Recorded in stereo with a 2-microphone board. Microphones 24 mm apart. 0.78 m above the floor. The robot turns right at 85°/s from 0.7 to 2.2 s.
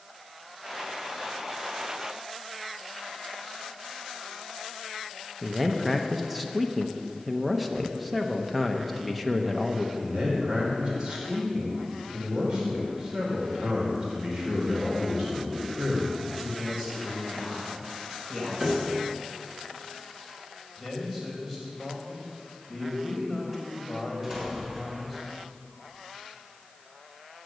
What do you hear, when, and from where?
5.4 s a man speaking: 5° right (ahead or behind), 0.8 m
10.0 s a man speaking: 35° right (ahead or behind), 3.5 m
16.3 s a man speaking: 20° right (ahead or behind), 3 m
18.6 s a piano: 20° right (ahead or behind), 1.4 m
20.8 s a man speaking: 10° right (ahead or behind), 3 m
24.2 s an explosion: 20° right (ahead or behind), 3.5 m